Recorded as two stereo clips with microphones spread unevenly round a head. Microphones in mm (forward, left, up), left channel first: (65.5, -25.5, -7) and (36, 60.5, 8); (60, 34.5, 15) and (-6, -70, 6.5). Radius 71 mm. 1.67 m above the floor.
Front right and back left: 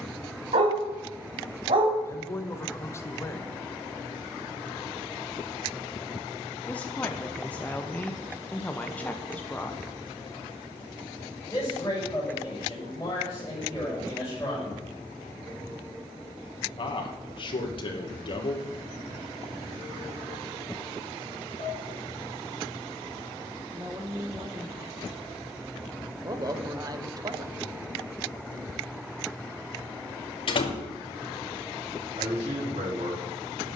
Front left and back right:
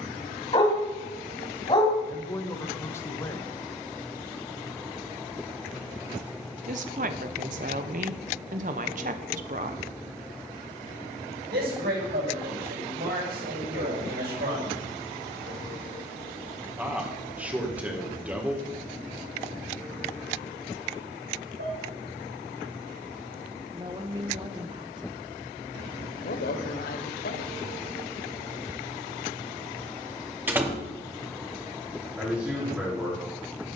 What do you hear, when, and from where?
0.5 s a dog barking: 120° left, 4 m
2.0 s a man speaking: 10° right, 1.4 m
6.7 s a woman speaking: 155° right, 0.7 m
11.5 s a man speaking: 145° right, 8 m
16.8 s a man speaking: 45° right, 2 m
21.6 s dishes clattering: 125° right, 3.5 m
23.7 s a woman speaking: 175° left, 1.2 m
26.2 s a man speaking: 60° left, 1.4 m
30.5 s a door slam: 50° right, 2.5 m
32.2 s a man speaking: 155° left, 5 m